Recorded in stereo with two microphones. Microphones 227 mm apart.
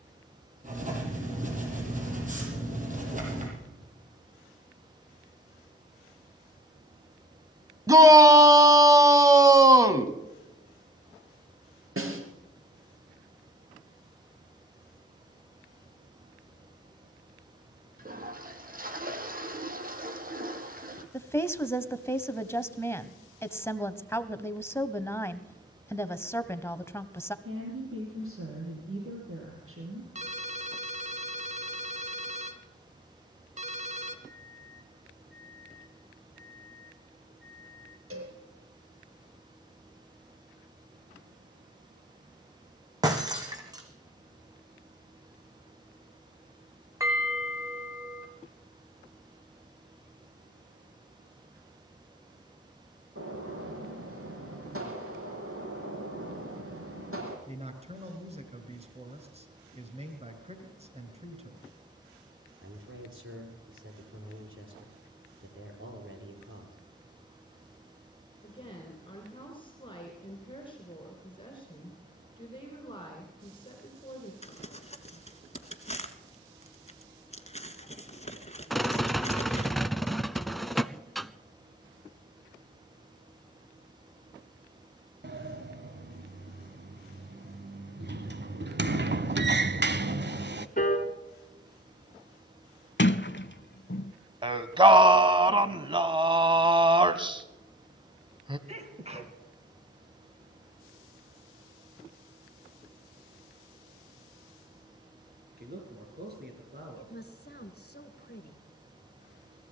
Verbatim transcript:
Gol! The face was as the face of a just man. Its semblance outwardly was so benign, and of a serpent all the trunk beside. Can he be concerned in either of their actions? The nocturnal music of these forests is made by crickets and tree toad. I'm afraid, sir, said Colonel Winchester, that they are already caught. Again, on how slight and perishable a possession do they rely to set before the God on Lars. If you look more closely at the flowers, it must sound so pretty.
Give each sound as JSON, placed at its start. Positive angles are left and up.
{"t": 0.6, "sound": "writing", "side_deg": -35, "distance_m": 6.0}
{"t": 7.9, "sound": "a shout", "side_deg": -15, "distance_m": 1.3}
{"t": 12.0, "sound": "a snare drum", "side_deg": -65, "distance_m": 4.0}
{"t": 18.0, "sound": "a toilet flushing", "side_deg": -40, "distance_m": 1.8}
{"t": 21.1, "sound": "a woman speaking", "side_deg": 10, "distance_m": 1.1}
{"t": 27.4, "sound": "a woman speaking", "side_deg": -70, "distance_m": 5.5}
{"t": 30.1, "sound": "a ringtone", "side_deg": -30, "distance_m": 1.9}
{"t": 34.2, "sound": "a microwave", "side_deg": -60, "distance_m": 10.0}
{"t": 38.1, "sound": "a cowbell", "side_deg": -75, "distance_m": 5.0}
{"t": 43.0, "sound": "breaking glass", "side_deg": -15, "distance_m": 3.0}
{"t": 47.0, "sound": "a bell", "side_deg": -15, "distance_m": 3.5}
{"t": 53.1, "sound": "a gunshot", "side_deg": -70, "distance_m": 5.0}
{"t": 57.5, "sound": "a man speaking", "side_deg": -30, "distance_m": 3.5}
{"t": 62.6, "sound": "a man speaking", "side_deg": -65, "distance_m": 6.0}
{"t": 68.4, "sound": "a woman speaking", "side_deg": 20, "distance_m": 3.0}
{"t": 74.4, "sound": "crumpling", "side_deg": 30, "distance_m": 1.4}
{"t": 78.7, "sound": "a rattle", "side_deg": 0, "distance_m": 0.7}
{"t": 85.2, "sound": "a sliding door", "side_deg": -50, "distance_m": 0.9}
{"t": 90.8, "sound": "a piano", "side_deg": 35, "distance_m": 1.9}
{"t": 93.0, "sound": "a sliding door", "side_deg": 50, "distance_m": 0.7}
{"t": 94.4, "sound": "singing", "side_deg": -20, "distance_m": 1.0}
{"t": 98.7, "sound": "a sneeze", "side_deg": -30, "distance_m": 2.5}
{"t": 105.6, "sound": "a man speaking", "side_deg": -45, "distance_m": 4.5}
{"t": 107.0, "sound": "a woman speaking", "side_deg": 45, "distance_m": 2.0}